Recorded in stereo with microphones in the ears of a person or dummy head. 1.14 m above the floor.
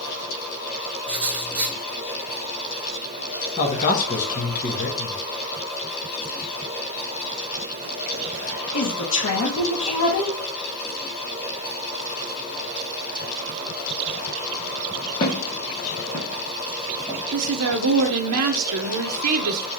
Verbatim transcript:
Oh, the Gospels can be written. Is the tramp in the cabin? This is our Lord and Master who received us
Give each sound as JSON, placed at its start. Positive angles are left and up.
{"t": 1.1, "sound": "writing", "side_deg": -15, "distance_m": 0.8}
{"t": 3.6, "sound": "a man speaking", "side_deg": 45, "distance_m": 1.4}
{"t": 8.7, "sound": "a woman speaking", "side_deg": 65, "distance_m": 0.9}
{"t": 15.2, "sound": "footsteps", "side_deg": 45, "distance_m": 2.5}
{"t": 17.3, "sound": "a woman speaking", "side_deg": -85, "distance_m": 0.5}